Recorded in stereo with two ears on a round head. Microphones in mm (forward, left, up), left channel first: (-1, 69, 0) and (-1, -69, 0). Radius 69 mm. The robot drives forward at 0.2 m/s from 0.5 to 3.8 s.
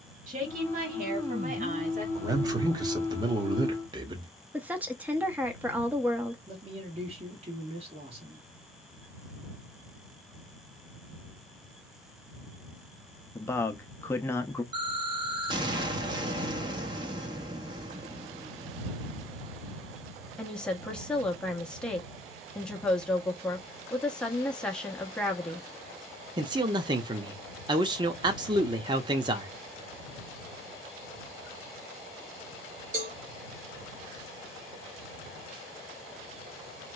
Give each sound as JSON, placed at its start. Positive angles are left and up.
{"t": 0.3, "sound": "a woman speaking", "side_deg": -55, "distance_m": 1.7}
{"t": 2.1, "sound": "a man speaking", "side_deg": -25, "distance_m": 0.9}
{"t": 4.5, "sound": "a woman speaking", "side_deg": -10, "distance_m": 0.7}
{"t": 6.5, "sound": "a man speaking", "side_deg": -40, "distance_m": 1.3}
{"t": 13.3, "sound": "a man speaking", "side_deg": 15, "distance_m": 0.5}
{"t": 14.7, "sound": "an explosion", "side_deg": -30, "distance_m": 0.6}
{"t": 20.4, "sound": "a woman speaking", "side_deg": 5, "distance_m": 0.8}
{"t": 26.4, "sound": "a man speaking", "side_deg": -30, "distance_m": 0.6}
{"t": 32.9, "sound": "a cowbell", "side_deg": -60, "distance_m": 1.8}